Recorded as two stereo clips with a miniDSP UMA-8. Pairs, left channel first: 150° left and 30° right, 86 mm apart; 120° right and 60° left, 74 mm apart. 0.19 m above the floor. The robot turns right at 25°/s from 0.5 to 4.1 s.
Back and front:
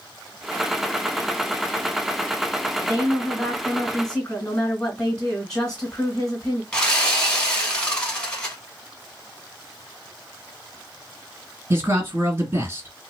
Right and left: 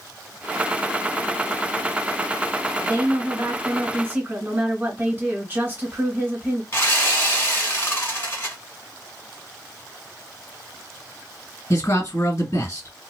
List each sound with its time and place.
2.8 s a woman speaking: 50° left, 1.2 m; by 6.6 s 80° left, 1.2 m
6.7 s sawing: 140° right, 1.2 m
11.7 s a man speaking: 85° right, 2 m